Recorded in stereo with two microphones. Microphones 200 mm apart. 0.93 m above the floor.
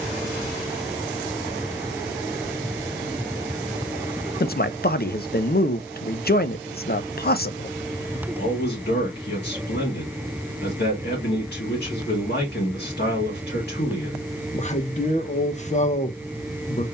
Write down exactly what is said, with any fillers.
Once my body has been moved, to rejoin it is not possible. All was dark yet splendid, as that ebony to which has been likened the style of Tertullian. My dear old fellow, but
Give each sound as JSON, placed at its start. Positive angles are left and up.
{"t": 4.4, "sound": "a man speaking", "side_deg": 50, "distance_m": 0.5}
{"t": 8.4, "sound": "a man speaking", "side_deg": 55, "distance_m": 1.4}
{"t": 14.5, "sound": "a man speaking", "side_deg": 35, "distance_m": 0.9}